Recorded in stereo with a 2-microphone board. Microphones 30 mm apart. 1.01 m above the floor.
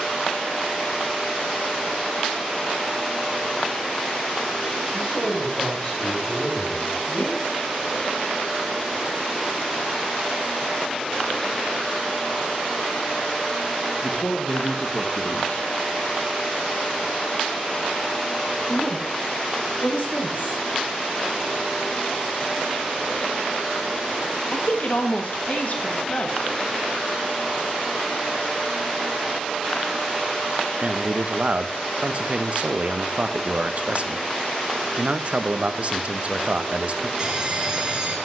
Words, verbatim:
Before ready to proceed. No. What is this? I think it almost pays for the price. And read it aloud, concentrating solely on the thought that you are expressing. Do not trouble about the sentence or thought that is coming.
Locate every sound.
4.9 s a man speaking: 50° left (ahead or behind), 4.5 m; by 7.0 s 25° left (ahead or behind), 5 m
7.0 s a man speaking: 60° left (ahead or behind), 5.5 m
14.0 s a man speaking: 60° left (ahead or behind), 1.2 m
18.7 s a woman speaking: 70° left (ahead or behind), 2.5 m
24.5 s a woman speaking: 50° left (ahead or behind), 1.5 m
30.8 s a man speaking: 40° right (ahead or behind), 0.6 m
37.2 s a bell: 20° right (ahead or behind), 1.8 m